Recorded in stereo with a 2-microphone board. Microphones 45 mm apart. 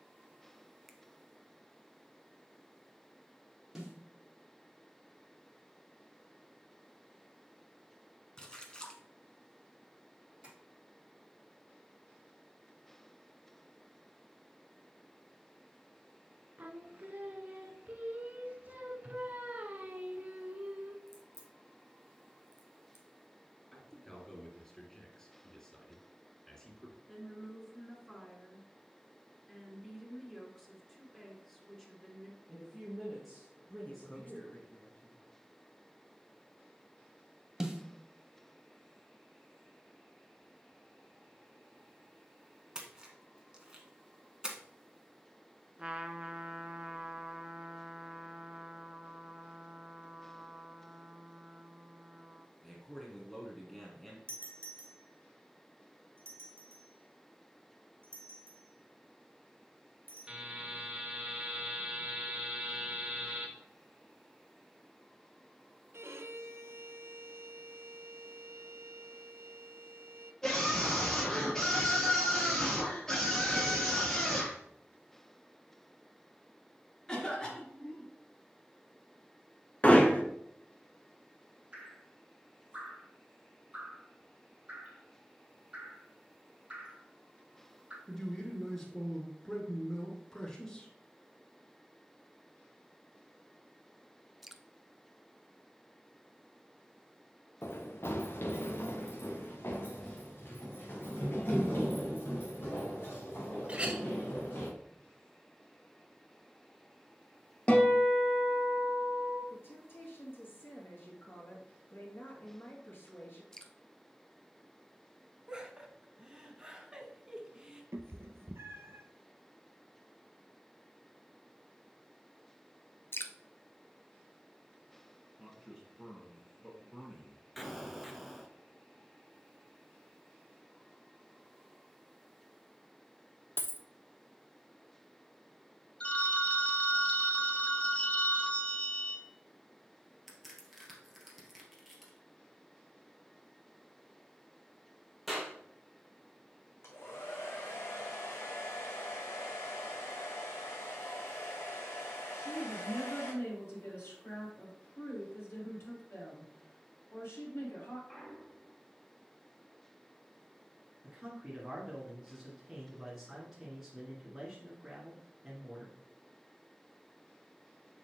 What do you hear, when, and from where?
0.9 s a finger snap: centre (ahead or behind), 0.9 m
3.8 s a snare drum: 10° right (ahead or behind), 3.5 m
8.4 s a splash: 20° left (ahead or behind), 1.1 m
10.4 s tapping: 30° right (ahead or behind), 4 m
16.6 s singing: 35° right (ahead or behind), 0.6 m
21.1 s a crack: 80° left, 1.6 m
23.7 s a man speaking: 15° left (ahead or behind), 3 m
27.1 s a woman speaking: 10° left (ahead or behind), 2 m
32.5 s a woman speaking: 5° right (ahead or behind), 2.5 m
33.9 s a man speaking: 35° left (ahead or behind), 1.6 m
37.6 s a snare drum: 10° right (ahead or behind), 1.5 m
42.8 s a splash: 15° right (ahead or behind), 1.3 m
45.8 s a trumpet: 20° right (ahead or behind), 0.6 m
52.6 s a man speaking: 5° left (ahead or behind), 1.3 m
54.3 s a doorbell: 50° right (ahead or behind), 3 m
60.3 s a buzzer: 20° right (ahead or behind), 2.0 m
65.9 s a violin: 75° right (ahead or behind), 0.7 m
70.4 s a scream: 10° left (ahead or behind), 3 m
77.1 s a cough: 20° left (ahead or behind), 2.5 m
79.8 s hammering: 30° left (ahead or behind), 1.2 m
81.7 s dripping: 25° right (ahead or behind), 3.5 m
88.1 s a man speaking: 10° left (ahead or behind), 2.0 m
94.4 s dripping: centre (ahead or behind), 0.5 m
97.6 s running footsteps: 60° left (ahead or behind), 1.0 m; by 104.7 s 50° left (ahead or behind), 5 m
103.7 s a clink: 25° right (ahead or behind), 1.5 m
107.7 s a guitar: 30° left (ahead or behind), 1.6 m
109.5 s a woman speaking: 55° left (ahead or behind), 2.5 m
113.5 s dripping: 10° left (ahead or behind), 0.7 m
115.5 s laughter: 15° right (ahead or behind), 1.1 m
117.9 s a cat meowing: 70° right (ahead or behind), 0.7 m
123.1 s dripping: 60° left (ahead or behind), 0.7 m
125.4 s a man speaking: 5° left (ahead or behind), 1.3 m
127.6 s an explosion: centre (ahead or behind), 1.0 m
133.6 s a dropped coin: 55° left (ahead or behind), 0.6 m
136.0 s a phone ringing: 25° left (ahead or behind), 0.8 m
140.3 s a crack: centre (ahead or behind), 2 m
145.3 s a clap: centre (ahead or behind), 3 m
146.8 s a hair dryer: 80° left, 2 m
152.3 s a woman speaking: 70° left (ahead or behind), 3.5 m
158.1 s a clunk: 25° left (ahead or behind), 2.0 m
161.0 s a man speaking: 10° right (ahead or behind), 2 m